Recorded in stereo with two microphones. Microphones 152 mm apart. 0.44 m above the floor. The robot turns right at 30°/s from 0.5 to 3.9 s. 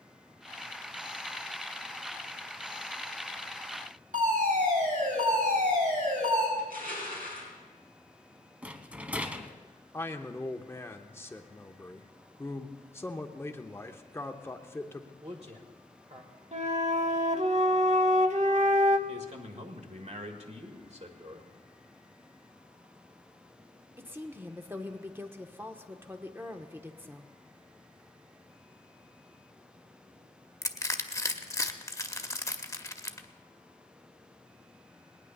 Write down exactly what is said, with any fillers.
I am an old man, said Milbury, whom, somewhat late in life, God thought fit to... Would you? He is coming home to be married to you, said Dora. It seemed to him as though he would be guilty of falsehood toward the Earl if he did so.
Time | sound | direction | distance
4.1 | a fire alarm | 60° right (ahead or behind) | 4.5 m
6.6 | crushing | 70° right (ahead or behind) | 4 m
8.6 | a rattle | 10° right (ahead or behind) | 0.9 m
9.9 | a man speaking | 15° left (ahead or behind) | 0.8 m
15.2 | a man speaking | 40° right (ahead or behind) | 1.5 m
16.5 | a flute | 50° right (ahead or behind) | 0.8 m
19.1 | a man speaking | 45° right (ahead or behind) | 1.6 m
24.0 | a woman speaking | 15° right (ahead or behind) | 0.8 m
30.6 | crushing | 20° left (ahead or behind) | 0.8 m